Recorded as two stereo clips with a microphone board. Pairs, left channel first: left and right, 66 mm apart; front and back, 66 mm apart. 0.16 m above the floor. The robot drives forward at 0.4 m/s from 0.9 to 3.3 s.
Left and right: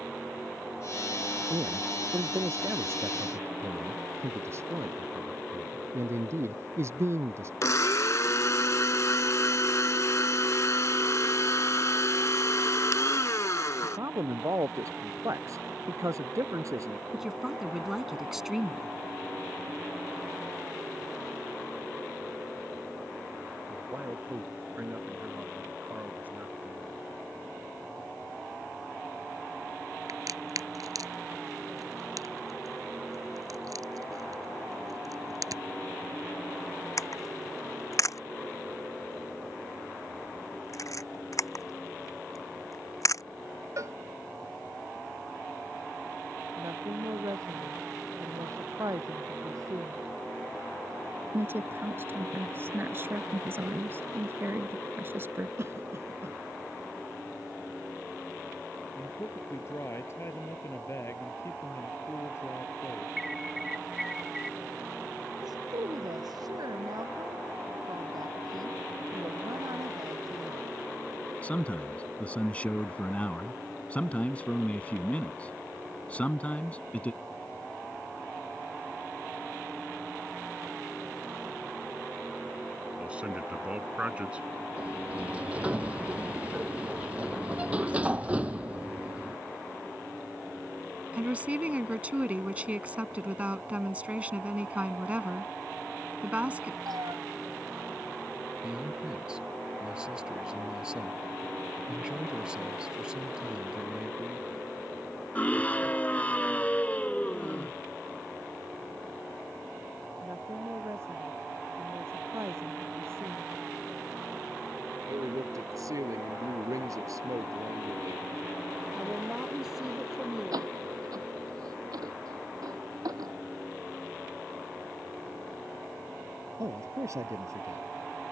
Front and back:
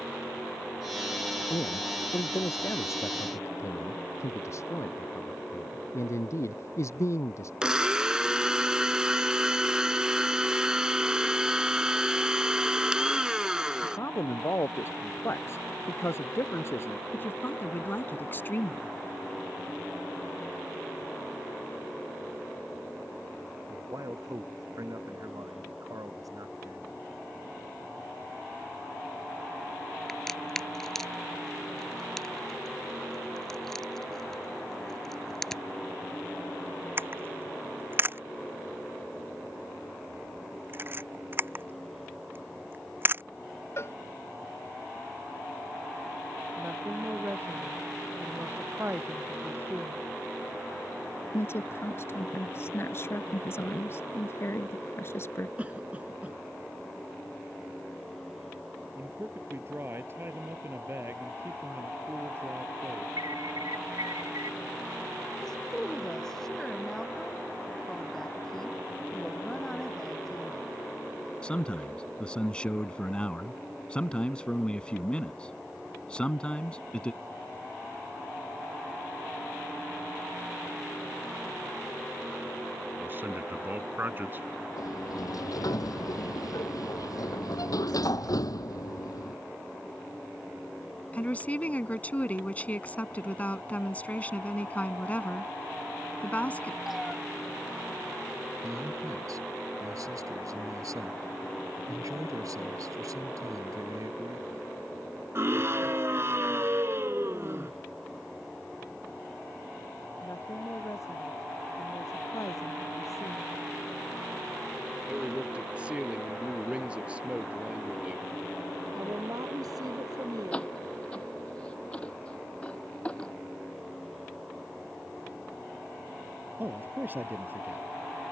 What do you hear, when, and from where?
1.5 s a man speaking: 40° right
7.6 s a blender: 105° left
13.8 s a man speaking: 50° right
17.1 s a woman speaking: 10° right
23.7 s a man speaking: 155° right
30.1 s a crack: 85° right
37.0 s a camera shutter: 125° left
43.8 s a cowbell: 50° right
46.6 s a woman speaking: 125° right
51.3 s a woman speaking: 40° right
55.6 s a cough: 120° right
59.0 s a man speaking: 135° left
63.2 s an alarm: 175° right
65.4 s a woman speaking: 85° right
71.4 s a man speaking: 50° left
83.0 s a man speaking: 150° right
84.8 s a sliding door: 20° right
91.1 s a woman speaking: 40° right
96.8 s a cat meowing: 95° right
98.6 s a man speaking: 165° right
105.3 s a scream: 150° left
110.2 s a woman speaking: 40° right
115.1 s a man speaking: 110° right
118.9 s a woman speaking: 170° right
120.5 s a door slam: 70° right
126.6 s a man speaking: 125° right